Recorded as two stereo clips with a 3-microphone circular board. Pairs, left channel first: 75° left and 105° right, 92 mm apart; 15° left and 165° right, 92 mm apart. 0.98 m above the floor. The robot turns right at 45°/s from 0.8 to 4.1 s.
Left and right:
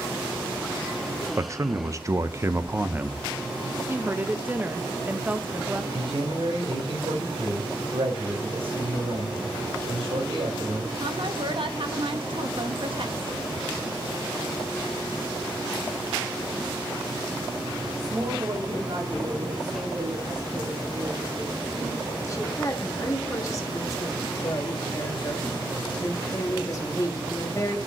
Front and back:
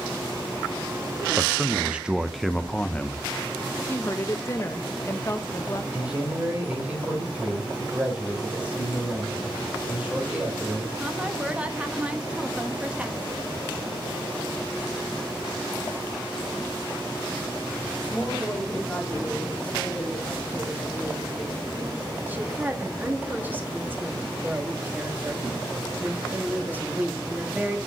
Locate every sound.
1.4 s a man speaking: 125° right, 0.7 m; by 3.2 s 40° right, 0.7 m
3.9 s a woman speaking: 45° right, 1.0 m; by 5.8 s 40° right, 1.0 m
5.9 s a man speaking: 90° right, 4.5 m
11.0 s a woman speaking: 90° right, 1.4 m
17.9 s a woman speaking: 60° right, 3 m
22.3 s a woman speaking: 125° left, 2 m